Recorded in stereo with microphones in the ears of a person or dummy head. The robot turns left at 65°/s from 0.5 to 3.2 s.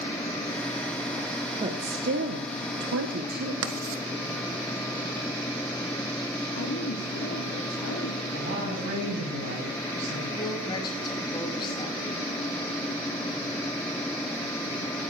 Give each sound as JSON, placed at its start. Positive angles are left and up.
{"t": 1.6, "sound": "a woman speaking", "azimuth_deg": -20, "distance_m": 0.9}
{"t": 3.6, "sound": "writing", "side_deg": -70, "distance_m": 1.3}
{"t": 6.5, "sound": "a woman speaking", "side_deg": 85, "distance_m": 2.0}
{"t": 8.3, "sound": "a woman speaking", "side_deg": -55, "distance_m": 8.0}
{"t": 10.3, "sound": "a woman speaking", "side_deg": 30, "distance_m": 2.5}